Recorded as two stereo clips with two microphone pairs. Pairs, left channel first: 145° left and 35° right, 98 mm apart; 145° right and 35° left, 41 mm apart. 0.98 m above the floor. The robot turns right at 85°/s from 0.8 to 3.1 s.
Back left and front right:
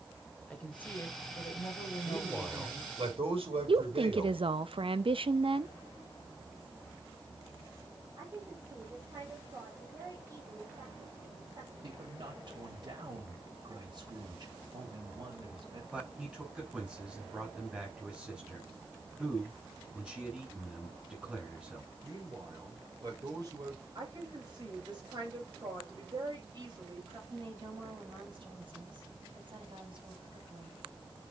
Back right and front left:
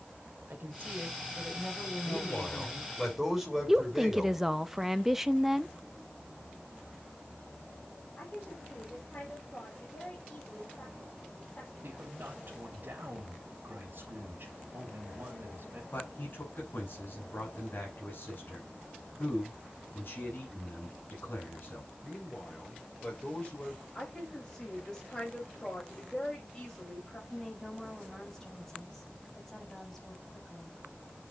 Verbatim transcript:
I can see it, but it never will know. Meanwhile, let those who have You prevailed... think it is all for ambition, then? I think the sage is kind of fraud and very easily flattered. He could not go down, cried Scrooge, only one that was better. But he took the quinces and brought them back to his sister, who, when she had eaten them, declared herself. Meanwhile, let those who have... I can conceive this kind of fraud to be very easily crafted. He made no more remonstrances, but set about his work quickly.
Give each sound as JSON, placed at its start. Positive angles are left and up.
{"t": 0.5, "sound": "a woman speaking", "azimuth_deg": 70, "distance_m": 3.0}
{"t": 2.0, "sound": "a man speaking", "azimuth_deg": -140, "distance_m": 3.5}
{"t": 3.7, "sound": "a woman speaking", "azimuth_deg": -50, "distance_m": 0.8}
{"t": 8.2, "sound": "a woman speaking", "azimuth_deg": -85, "distance_m": 4.0}
{"t": 11.8, "sound": "a man speaking", "azimuth_deg": 5, "distance_m": 3.0}
{"t": 15.9, "sound": "a man speaking", "azimuth_deg": -115, "distance_m": 5.5}
{"t": 22.0, "sound": "a man speaking", "azimuth_deg": -85, "distance_m": 4.0}
{"t": 23.9, "sound": "a woman speaking", "azimuth_deg": -75, "distance_m": 5.0}
{"t": 27.3, "sound": "a woman speaking", "azimuth_deg": -70, "distance_m": 5.0}